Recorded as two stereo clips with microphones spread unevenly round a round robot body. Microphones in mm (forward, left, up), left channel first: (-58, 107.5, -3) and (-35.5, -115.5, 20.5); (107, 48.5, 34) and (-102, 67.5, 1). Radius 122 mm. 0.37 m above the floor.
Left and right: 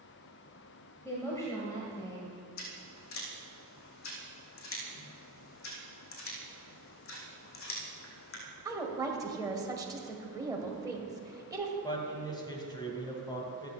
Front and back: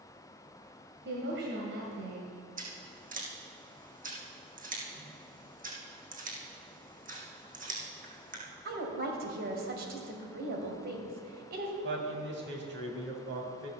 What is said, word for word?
Emotional acne. I don't like to hear such disagreeable things. It But in this history, we have got it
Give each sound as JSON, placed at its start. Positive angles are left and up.
{"t": 1.1, "sound": "a woman speaking", "azimuth_deg": 170, "distance_m": 2.0}
{"t": 2.6, "sound": "scissors", "azimuth_deg": 125, "distance_m": 3.0}
{"t": 8.7, "sound": "a woman speaking", "azimuth_deg": -160, "distance_m": 2.0}
{"t": 11.8, "sound": "a man speaking", "azimuth_deg": 165, "distance_m": 2.5}